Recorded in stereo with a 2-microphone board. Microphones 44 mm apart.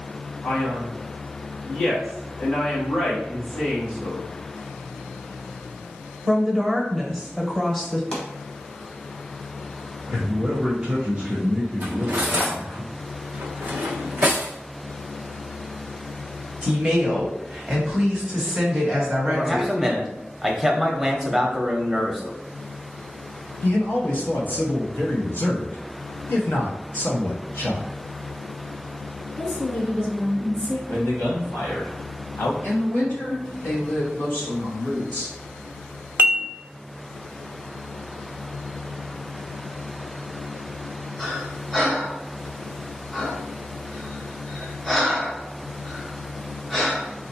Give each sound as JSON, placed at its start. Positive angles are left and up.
{"t": 0.4, "sound": "a man speaking", "side_deg": 45, "distance_m": 2.0}
{"t": 6.3, "sound": "a woman speaking", "side_deg": 0, "distance_m": 0.9}
{"t": 8.1, "sound": "a pop", "side_deg": 25, "distance_m": 1.0}
{"t": 10.1, "sound": "a man speaking", "side_deg": -25, "distance_m": 0.7}
{"t": 11.8, "sound": "cutlery clinking", "side_deg": -35, "distance_m": 0.7}
{"t": 16.6, "sound": "a woman speaking", "side_deg": -20, "distance_m": 1.3}
{"t": 19.3, "sound": "a man speaking", "side_deg": -10, "distance_m": 0.8}
{"t": 23.6, "sound": "a man speaking", "side_deg": 45, "distance_m": 0.8}
{"t": 29.4, "sound": "a woman speaking", "side_deg": 25, "distance_m": 1.5}
{"t": 30.9, "sound": "a man speaking", "side_deg": 65, "distance_m": 1.5}
{"t": 32.6, "sound": "a woman speaking", "side_deg": 45, "distance_m": 1.9}
{"t": 36.2, "sound": "dishes clattering", "side_deg": -45, "distance_m": 0.7}
{"t": 41.2, "sound": "breathing", "side_deg": 10, "distance_m": 1.3}